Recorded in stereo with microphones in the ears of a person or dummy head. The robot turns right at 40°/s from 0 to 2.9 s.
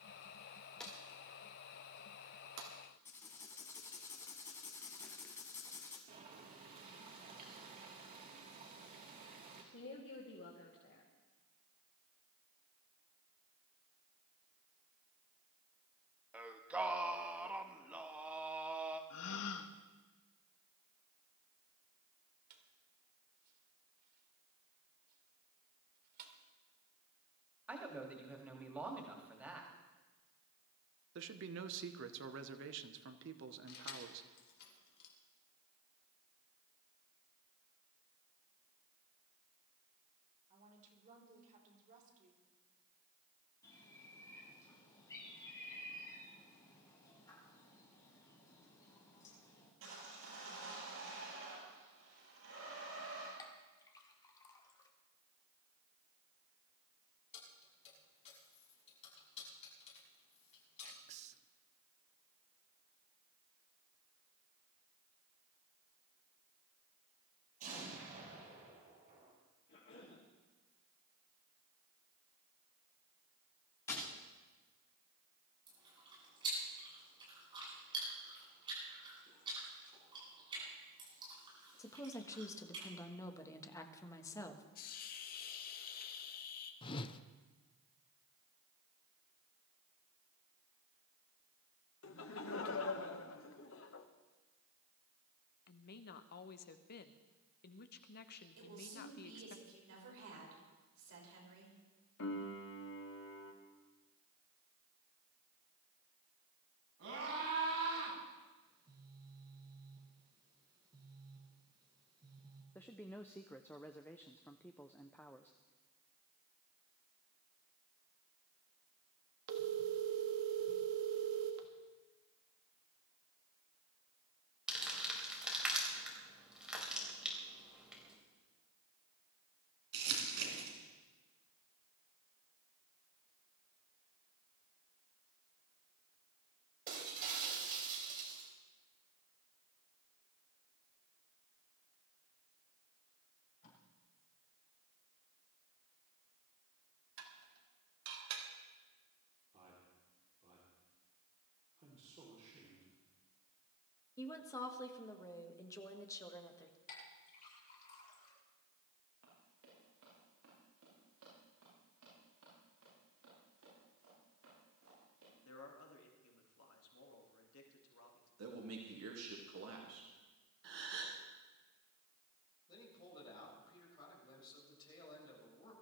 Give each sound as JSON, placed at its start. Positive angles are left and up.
{"t": 0.8, "sound": "a drawer", "side_deg": 0, "distance_m": 1.9}
{"t": 3.0, "sound": "writing", "side_deg": 10, "distance_m": 2.0}
{"t": 6.1, "sound": "boiling", "side_deg": -40, "distance_m": 2.0}
{"t": 9.7, "sound": "a woman speaking", "side_deg": 50, "distance_m": 2.5}
{"t": 16.3, "sound": "singing", "side_deg": -5, "distance_m": 0.9}
{"t": 19.1, "sound": "a gasp", "side_deg": 70, "distance_m": 1.0}
{"t": 22.5, "sound": "a squeak", "side_deg": -40, "distance_m": 1.4}
{"t": 27.7, "sound": "a man speaking", "side_deg": -5, "distance_m": 2.0}
{"t": 31.1, "sound": "a man speaking", "side_deg": -60, "distance_m": 1.0}
{"t": 33.7, "sound": "keys jangling", "side_deg": 55, "distance_m": 3.0}
{"t": 40.5, "sound": "a woman speaking", "side_deg": -35, "distance_m": 3.5}
{"t": 43.6, "sound": "a bird", "side_deg": 20, "distance_m": 6.0}
{"t": 49.8, "sound": "sawing", "side_deg": -80, "distance_m": 8.0}
{"t": 53.4, "sound": "a clink", "side_deg": 20, "distance_m": 1.6}
{"t": 57.3, "sound": "keys jangling", "side_deg": 35, "distance_m": 7.0}
{"t": 60.8, "sound": "whispering", "side_deg": -30, "distance_m": 0.7}
{"t": 67.6, "sound": "an explosion", "side_deg": -35, "distance_m": 6.0}
{"t": 69.7, "sound": "a cough", "side_deg": 55, "distance_m": 2.5}
{"t": 73.9, "sound": "tapping", "side_deg": 15, "distance_m": 9.0}
{"t": 75.7, "sound": "chewing", "side_deg": -20, "distance_m": 9.0}
{"t": 81.8, "sound": "a woman speaking", "side_deg": 15, "distance_m": 1.3}
{"t": 84.8, "sound": "a hiss", "side_deg": 50, "distance_m": 1.5}
{"t": 86.8, "sound": "a whoosh", "side_deg": 25, "distance_m": 0.6}
{"t": 92.0, "sound": "laughter", "side_deg": 65, "distance_m": 1.4}
{"t": 95.7, "sound": "a woman speaking", "side_deg": 50, "distance_m": 0.8}
{"t": 98.6, "sound": "a woman speaking", "side_deg": -75, "distance_m": 6.0}
{"t": 102.2, "sound": "a piano", "side_deg": 70, "distance_m": 2.0}
{"t": 107.0, "sound": "a scream", "side_deg": -80, "distance_m": 10.0}
{"t": 108.7, "sound": "a phone buzzing", "side_deg": -20, "distance_m": 4.0}
{"t": 112.8, "sound": "a man speaking", "side_deg": 5, "distance_m": 0.5}
{"t": 119.5, "sound": "a phone ringing", "side_deg": -70, "distance_m": 1.4}
{"t": 124.7, "sound": "crumpling", "side_deg": 0, "distance_m": 3.5}
{"t": 129.9, "sound": "crumpling", "side_deg": -55, "distance_m": 3.5}
{"t": 136.9, "sound": "breaking glass", "side_deg": -40, "distance_m": 3.0}
{"t": 143.6, "sound": "tape being pulled", "side_deg": 50, "distance_m": 6.0}
{"t": 147.2, "sound": "dishes clattering", "side_deg": -70, "distance_m": 1.5}
{"t": 149.5, "sound": "a man speaking", "side_deg": -30, "distance_m": 3.0}
{"t": 154.2, "sound": "a woman speaking", "side_deg": 15, "distance_m": 1.5}
{"t": 156.9, "sound": "a clink", "side_deg": 45, "distance_m": 8.0}
{"t": 159.2, "sound": "running footsteps", "side_deg": -65, "distance_m": 8.5}
{"t": 165.4, "sound": "a man speaking", "side_deg": 80, "distance_m": 2.0}
{"t": 168.4, "sound": "a man speaking", "side_deg": -80, "distance_m": 1.9}
{"t": 170.6, "sound": "a gasp", "side_deg": -60, "distance_m": 2.5}
{"t": 172.7, "sound": "a man speaking", "side_deg": 25, "distance_m": 8.0}